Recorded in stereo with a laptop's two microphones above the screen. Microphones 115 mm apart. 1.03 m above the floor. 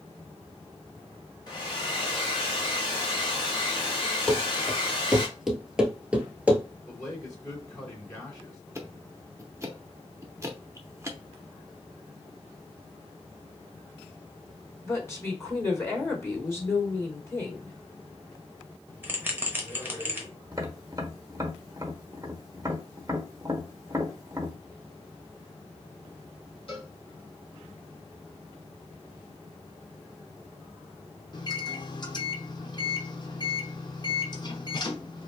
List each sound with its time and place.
1.5 s a hair dryer: 45° left (ahead or behind), 1.9 m
4.3 s running footsteps: 5° left (ahead or behind), 1.6 m; by 6.6 s 15° right (ahead or behind), 1.0 m
6.9 s a man speaking: 30° left (ahead or behind), 2.5 m
8.8 s ticking: 25° right (ahead or behind), 0.7 m
14.8 s a woman speaking: 25° left (ahead or behind), 2 m
19.0 s a bell: 15° right (ahead or behind), 0.7 m
20.5 s tapping: 30° right (ahead or behind), 1.1 m
26.7 s a cowbell: 50° left (ahead or behind), 3 m
31.3 s a microwave: 40° left (ahead or behind), 0.8 m